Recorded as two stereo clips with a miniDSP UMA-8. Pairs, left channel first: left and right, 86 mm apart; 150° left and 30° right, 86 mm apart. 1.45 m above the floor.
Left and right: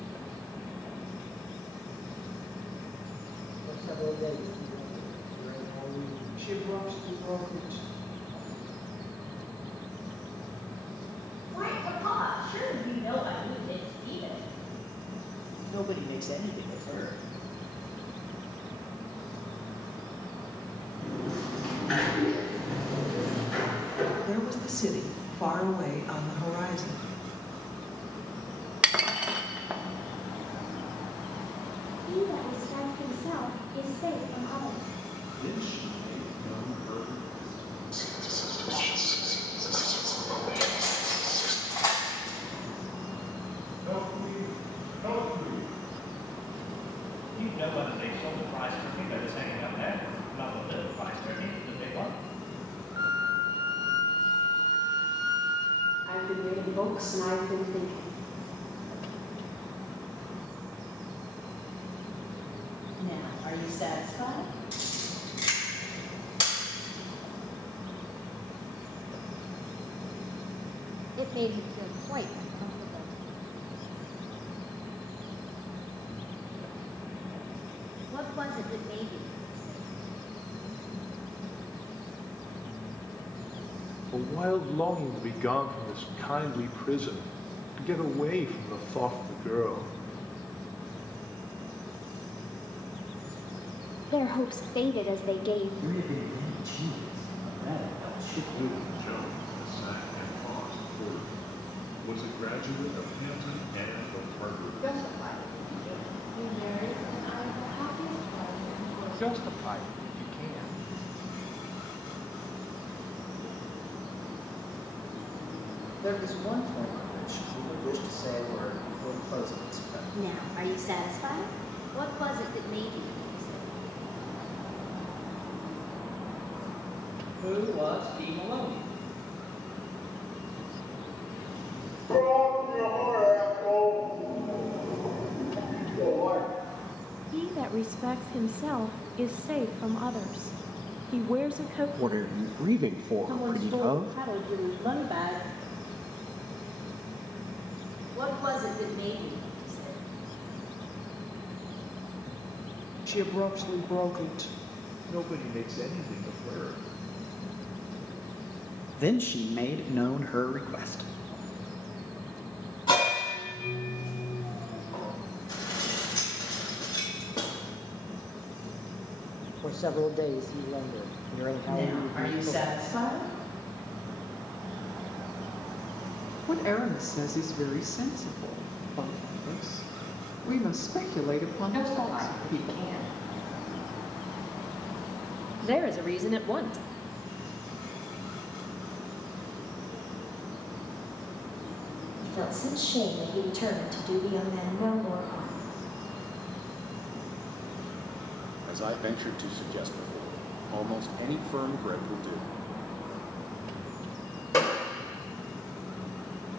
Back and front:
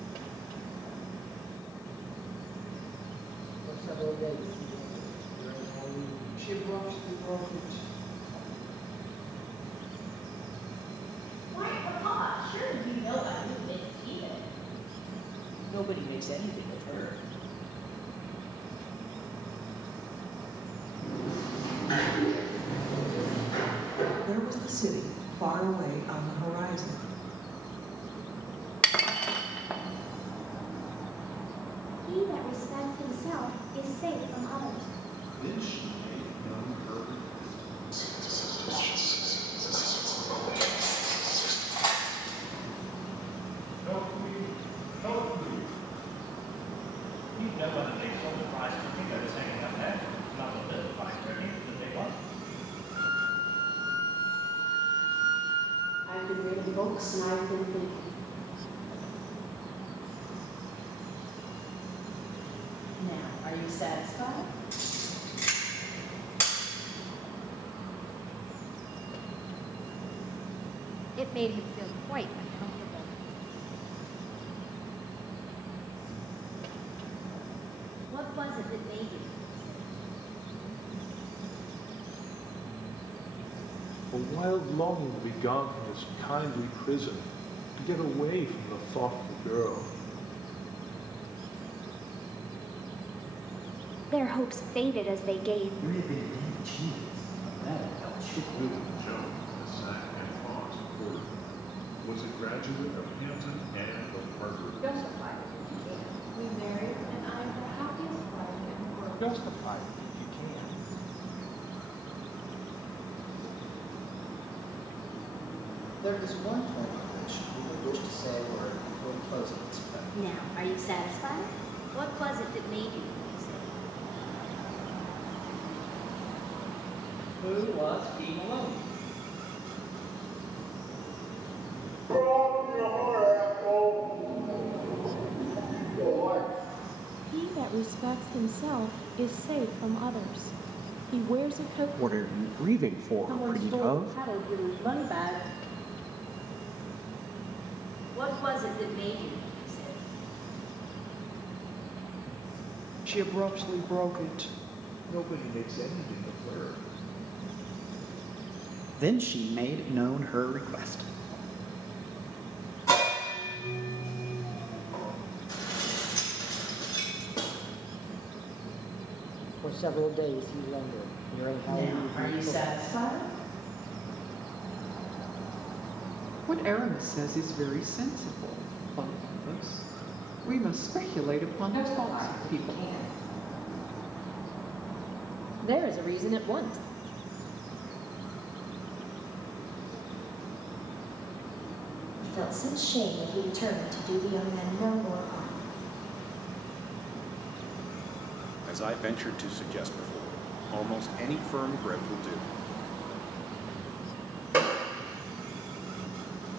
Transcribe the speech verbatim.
Why, Papa, surely you know I wouldn't make Stephen. Nobody makes anything of her. There was the city, far away on the horizon. He that respects himself is safe from others. Then she made known her request. Help me! Help me! You know where the big sort of prize turkey that is hanging up there? Not the little prize turkey, the big one. I've been reading books and I've been thinking. Now, are you satisfied? It made me feel quite uncomfortable. What was it that made you feel sick? A wild longing to be gone from this kindly prison, to get away from the thoughtful girl. Their hopes faded as they gave. There had been many changes. A man else should do. Jones, the sack and Foss quarter, was a graduate of Hampton and of Harvard. Justified if you can. You married, and I am the happiest wife in the world. Justified if you can. There is one point on which we would wish to say a word before closing this prep. Now, are you satisfied? What was it that made you feel sick? Who was Key Maloney? He that respects himself is safe from others. He wears a coat. What are you grieving for, pretty dove? Paddle to lose money bag. What was it that made you feel sick? She abruptly broke it. Nobody makes anything of her. Then she made known her request. For several days he lingered, hearing how now, are you satisfied? What Aramis says is very sensible, both of us. We must speculate upon the thoughts of people. There is a reason at once. He felt such shame that he determined to do the young man no more harm. As I ventured to suggest before, almost any firm grip will do.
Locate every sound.
3.7 s a man speaking: 95° left, 3 m
6.4 s a woman speaking: 155° right, 3 m
11.5 s a woman speaking: 145° left, 3 m
15.7 s a man speaking: 120° left, 1.4 m
21.0 s a sliding door: 175° left, 4.5 m
24.3 s a woman speaking: 10° left, 1.7 m
28.8 s dishes clattering: 150° right, 0.7 m
32.1 s a woman speaking: 65° left, 1.5 m
35.4 s a man speaking: 95° left, 4 m
37.9 s whispering: 165° left, 2 m
40.5 s cutlery clinking: 130° left, 2.5 m
43.9 s a man speaking: 135° right, 4.5 m
47.4 s a man speaking: 30° left, 5 m
53.0 s a flute: 55° right, 0.7 m
56.0 s a woman speaking: 160° left, 1.9 m
63.0 s a woman speaking: 105° left, 3.5 m
64.7 s a camera shutter: 85° left, 3.5 m
71.2 s a woman speaking: 115° right, 0.6 m
78.1 s a woman speaking: 10° left, 1.1 m
84.1 s a man speaking: 165° left, 0.9 m
94.1 s a woman speaking: 70° left, 0.6 m
95.8 s a man speaking: 130° right, 1.8 m
98.5 s a man speaking: 115° left, 1.2 m
104.8 s a man speaking: 35° left, 1.6 m
106.3 s a woman speaking: 70° left, 5.5 m
109.2 s a man speaking: 165° left, 1.0 m
116.0 s a man speaking: 140° left, 2.0 m
120.1 s a woman speaking: 145° right, 1.5 m
121.9 s a woman speaking: 60° left, 1.3 m
127.4 s a man speaking: 150° right, 2 m
132.1 s a shout: 35° left, 1.9 m
137.3 s a woman speaking: 15° right, 0.5 m
142.0 s a woman speaking: 70° right, 0.5 m
143.3 s a woman speaking: 85° right, 0.9 m
148.2 s a woman speaking: 130° right, 2.0 m
153.1 s a woman speaking: 45° left, 0.7 m
155.1 s a man speaking: 175° right, 0.8 m
159.0 s a man speaking: 30° left, 0.7 m
162.9 s a bell: 100° left, 4.5 m
165.5 s dishes clattering: 120° left, 1.4 m
169.6 s a man speaking: 130° left, 0.7 m
171.7 s a woman speaking: 165° left, 3 m
176.5 s a woman speaking: 40° left, 0.8 m
181.7 s a man speaking: 170° left, 3 m
185.6 s a woman speaking: straight ahead, 0.6 m
192.2 s a woman speaking: 105° left, 3 m
198.7 s a man speaking: 115° right, 0.7 m
204.5 s a gunshot: 35° left, 3.5 m